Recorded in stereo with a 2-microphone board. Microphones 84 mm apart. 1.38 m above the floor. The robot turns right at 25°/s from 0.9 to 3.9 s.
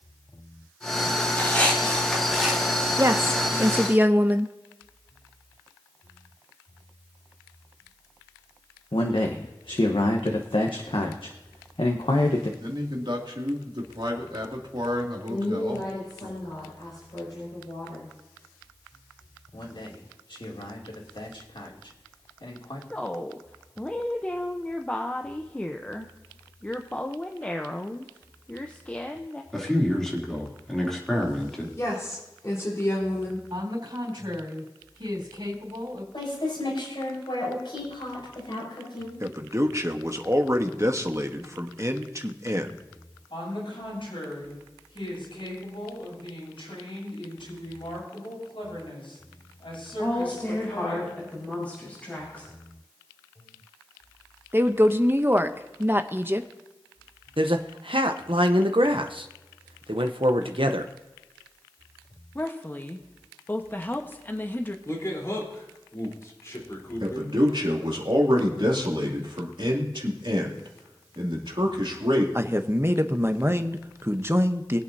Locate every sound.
1.3 s a squeak: 25° left (ahead or behind), 3 m; by 2.9 s 15° right (ahead or behind), 3 m
3.0 s a woman speaking: 35° right (ahead or behind), 0.5 m; by 4.5 s 20° right (ahead or behind), 0.5 m
8.9 s a man speaking: 75° left (ahead or behind), 1.0 m
12.6 s a man speaking: 60° right (ahead or behind), 2.5 m
15.3 s a woman speaking: 45° left (ahead or behind), 5 m
19.5 s a man speaking: 70° left (ahead or behind), 2.5 m
22.9 s a woman speaking: 15° left (ahead or behind), 0.7 m
29.5 s a man speaking: 5° left (ahead or behind), 3 m
31.8 s a woman speaking: 35° left (ahead or behind), 4 m
33.5 s a woman speaking: 65° right (ahead or behind), 3 m
36.1 s a woman speaking: 60° left (ahead or behind), 7 m
39.2 s a man speaking: 35° right (ahead or behind), 1.1 m
43.3 s a woman speaking: 75° left (ahead or behind), 7.5 m
50.0 s a woman speaking: 15° left (ahead or behind), 6 m
54.5 s a woman speaking: 25° right (ahead or behind), 0.8 m
57.4 s a man speaking: 85° right, 0.7 m
62.4 s a woman speaking: 25° left (ahead or behind), 1.1 m
64.8 s a man speaking: 35° left (ahead or behind), 3.5 m
67.0 s a man speaking: 65° right (ahead or behind), 2.5 m
72.3 s a man speaking: 30° right (ahead or behind), 0.8 m